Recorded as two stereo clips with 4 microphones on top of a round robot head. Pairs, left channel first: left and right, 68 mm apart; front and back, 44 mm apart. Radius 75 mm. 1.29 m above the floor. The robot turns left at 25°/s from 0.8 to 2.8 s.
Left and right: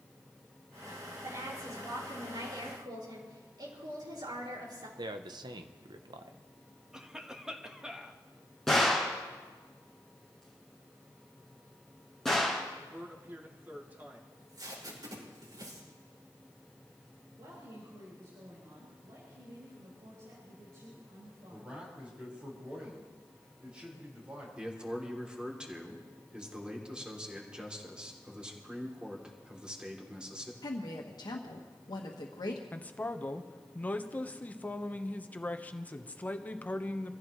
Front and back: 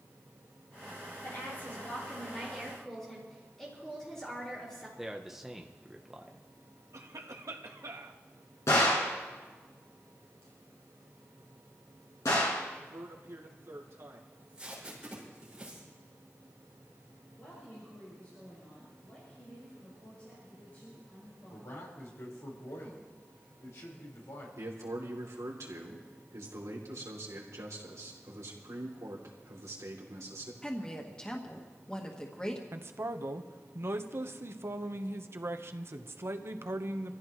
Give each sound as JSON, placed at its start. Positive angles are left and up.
{"t": 1.2, "sound": "a woman speaking", "azimuth_deg": -40, "distance_m": 6.0}
{"t": 5.0, "sound": "a man speaking", "azimuth_deg": -95, "distance_m": 0.9}
{"t": 6.9, "sound": "a cough", "azimuth_deg": -170, "distance_m": 1.7}
{"t": 8.7, "sound": "a gunshot", "azimuth_deg": 5, "distance_m": 3.0}
{"t": 12.8, "sound": "a man speaking", "azimuth_deg": -155, "distance_m": 3.0}
{"t": 14.3, "sound": "tape being pulled", "azimuth_deg": -105, "distance_m": 6.0}
{"t": 17.4, "sound": "a woman speaking", "azimuth_deg": -55, "distance_m": 5.5}
{"t": 21.5, "sound": "a man speaking", "azimuth_deg": -15, "distance_m": 5.0}
{"t": 24.6, "sound": "a man speaking", "azimuth_deg": -165, "distance_m": 3.5}
{"t": 30.6, "sound": "a woman speaking", "azimuth_deg": 70, "distance_m": 1.7}
{"t": 32.7, "sound": "a man speaking", "azimuth_deg": 155, "distance_m": 1.3}